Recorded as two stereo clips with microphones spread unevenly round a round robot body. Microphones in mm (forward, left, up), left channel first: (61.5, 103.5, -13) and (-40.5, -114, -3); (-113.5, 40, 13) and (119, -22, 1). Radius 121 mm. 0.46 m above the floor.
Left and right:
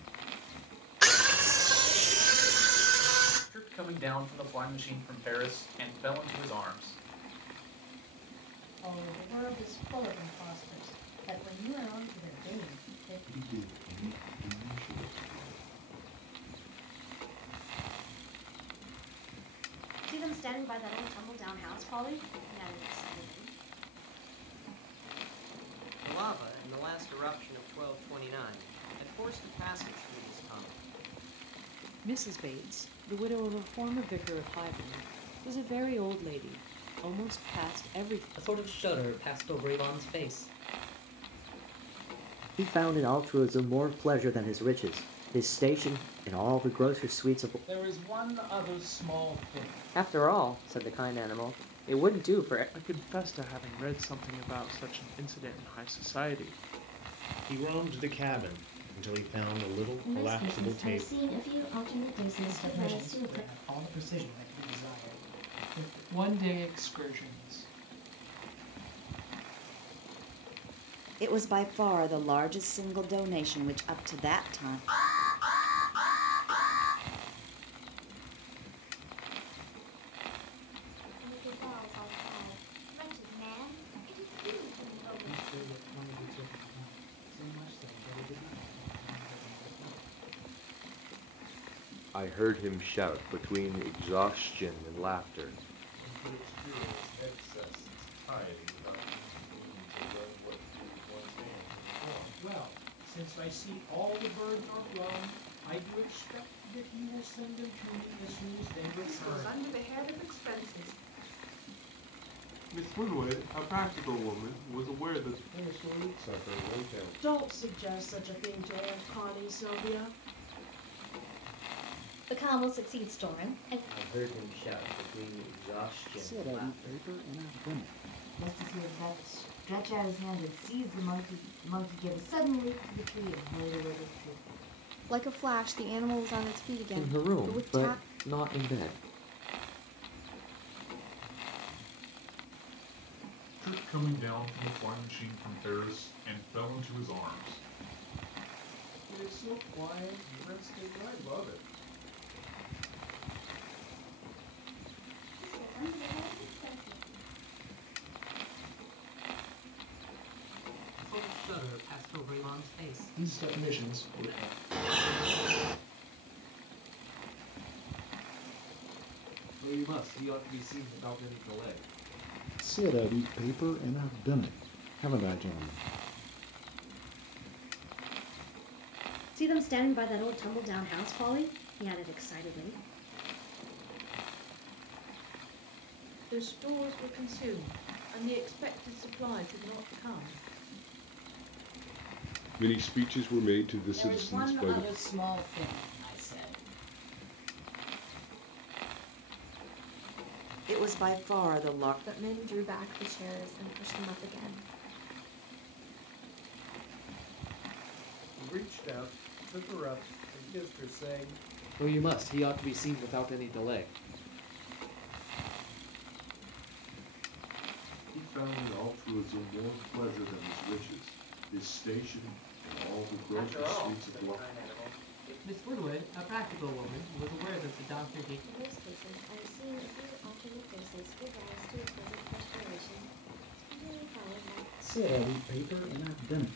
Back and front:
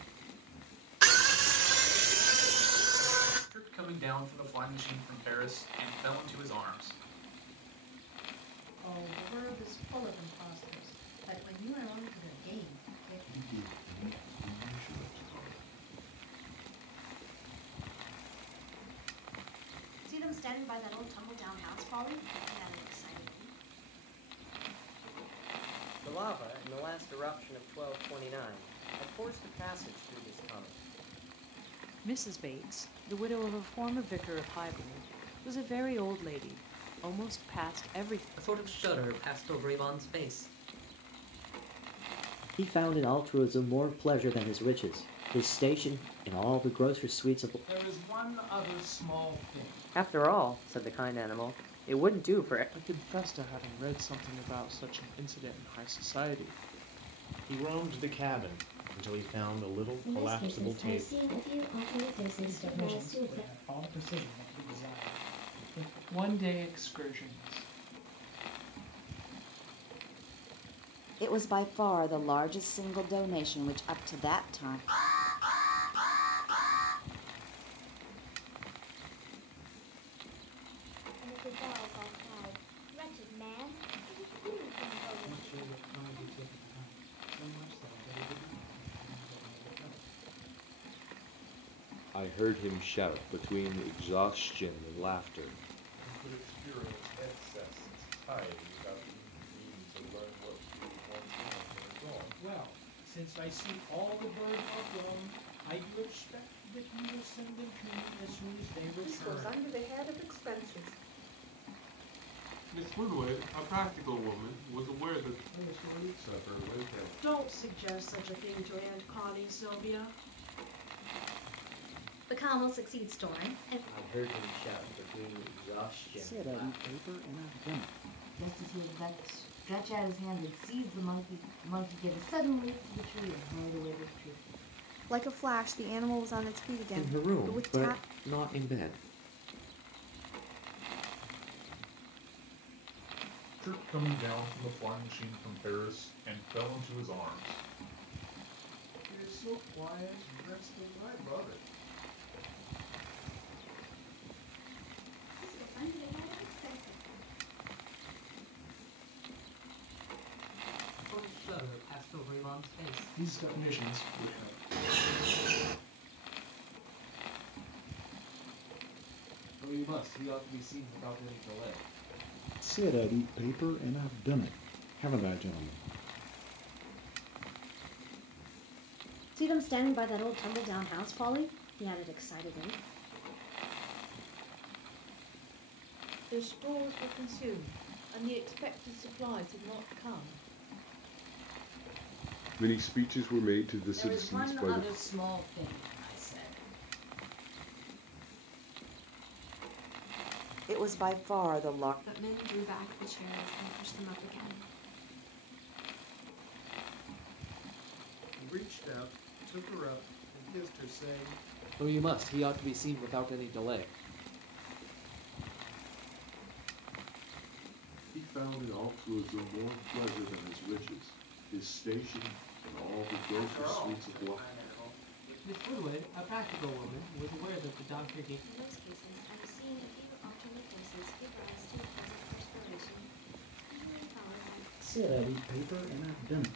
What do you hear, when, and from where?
1.0 s a scream: 25° right, 1.8 m; by 3.4 s 100° right, 1.8 m
3.5 s a man speaking: 15° right, 3.5 m
8.8 s a woman speaking: 140° left, 4 m
13.3 s a man speaking: 175° left, 3.5 m
20.1 s a woman speaking: 20° right, 3.5 m
26.1 s a man speaking: 115° right, 1.7 m
32.0 s a woman speaking: 100° right, 0.8 m
38.4 s a man speaking: 10° left, 1.8 m
42.6 s a man speaking: straight behind, 0.7 m
47.7 s a man speaking: 170° left, 3 m
50.0 s a man speaking: 95° left, 0.7 m
52.7 s a woman speaking: 5° right, 0.8 m
57.5 s a man speaking: 70° right, 1.6 m
60.0 s a woman speaking: 115° left, 4.5 m
62.4 s a man speaking: 130° right, 3 m
66.1 s a woman speaking: 110° right, 2.5 m
71.2 s a woman speaking: 140° right, 0.7 m
74.9 s an alarm: 110° left, 4 m
81.2 s a woman speaking: 100° right, 2.5 m
85.2 s a man speaking: 120° left, 5 m
92.1 s a man speaking: 170° left, 0.7 m
96.0 s a man speaking: 45° left, 3 m
102.4 s a man speaking: 115° left, 4 m
109.0 s a woman speaking: 90° right, 3 m
112.7 s a man speaking: 15° right, 3.5 m
115.5 s a man speaking: 140° left, 2.5 m
117.2 s a woman speaking: 140° left, 4 m
122.3 s a woman speaking: 125° left, 1.7 m
123.9 s a man speaking: 115° left, 2 m
126.2 s a man speaking: 65° right, 0.7 m
128.4 s a woman speaking: 80° left, 5.5 m
135.1 s a woman speaking: 65° right, 0.7 m
136.9 s a man speaking: 120° left, 1.0 m
143.6 s a man speaking: 55° left, 2.5 m
149.1 s a man speaking: 130° left, 4 m
155.4 s a woman speaking: 135° left, 3.5 m
161.0 s a man speaking: 120° right, 4.5 m
163.2 s a man speaking: 175° left, 3 m
164.7 s a bird: 30° right, 0.9 m
169.6 s a man speaking: 90° left, 4.5 m
172.6 s a man speaking: 115° left, 0.8 m
179.4 s a woman speaking: 100° left, 1.0 m
186.3 s a woman speaking: 70° right, 1.9 m
192.6 s a man speaking: 95° left, 0.8 m
194.0 s a man speaking: 125° left, 5 m
200.7 s a woman speaking: 90° right, 1.0 m
202.0 s a woman speaking: 165° left, 1.4 m
208.4 s a man speaking: 145° left, 1.6 m
211.8 s a man speaking: 35° left, 1.0 m
218.1 s a man speaking: 95° left, 5.5 m
223.3 s a man speaking: 140° left, 6.5 m
225.4 s a man speaking: 155° left, 5 m
228.5 s a woman speaking: 175° left, 2 m
234.8 s a man speaking: 20° left, 1.5 m